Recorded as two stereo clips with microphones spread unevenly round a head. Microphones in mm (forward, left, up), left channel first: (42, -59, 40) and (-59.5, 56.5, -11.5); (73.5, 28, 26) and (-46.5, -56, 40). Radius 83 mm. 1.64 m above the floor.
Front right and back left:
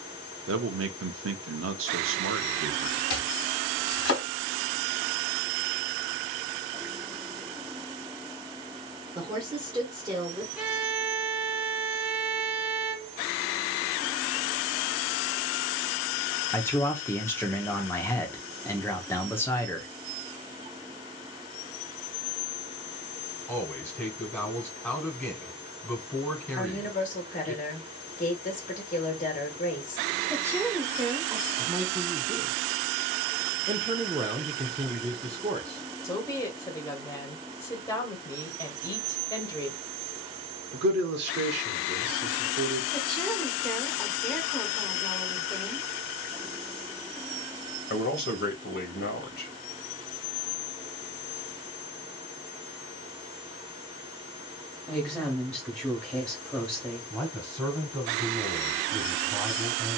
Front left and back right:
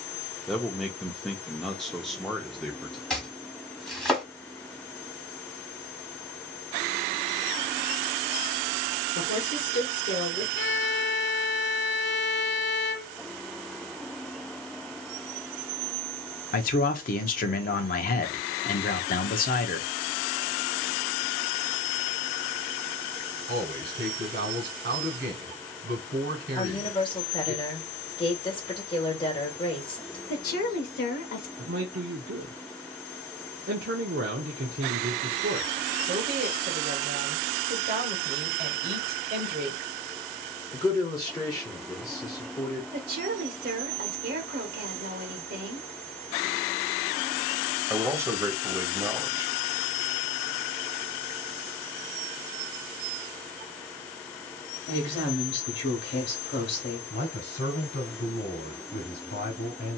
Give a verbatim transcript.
That will make them think they're not so smart, people. The horses stood still with... I threw off the instrument on my head and dropped down beside her. Always take the vowels out of game before carrying. Our universal creditor gave this particular debtor grace. The chili, sir. It might do you good. And turning around to continue his discourse. So be it, said the young man. Sit down with me and eat and drink. A good illustration of this is supported. But surely, sir, a scarecrow can't know anything. I would also gratefully acknowledge. I examined the jewel case closely. Like a servant of the Lord, with his Bible and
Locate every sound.
0.5 s a man speaking: 125° left, 0.6 m
3.1 s chopping: 50° right, 1.3 m
9.2 s a woman speaking: 55° left, 1.0 m
10.6 s a violin: 40° left, 0.5 m
16.5 s a man speaking: 10° left, 0.6 m
23.5 s a man speaking: 135° right, 1.5 m
26.6 s a woman speaking: 25° right, 1.2 m
30.3 s a woman speaking: 60° left, 0.6 m
31.6 s a man speaking: 155° right, 0.6 m
36.0 s a woman speaking: 120° right, 1.2 m
40.7 s a man speaking: 105° left, 0.8 m
42.9 s a woman speaking: 130° right, 1.2 m
47.9 s a man speaking: 70° right, 1.2 m
54.9 s a woman speaking: 35° left, 1.1 m
57.1 s a man speaking: 40° left, 1.5 m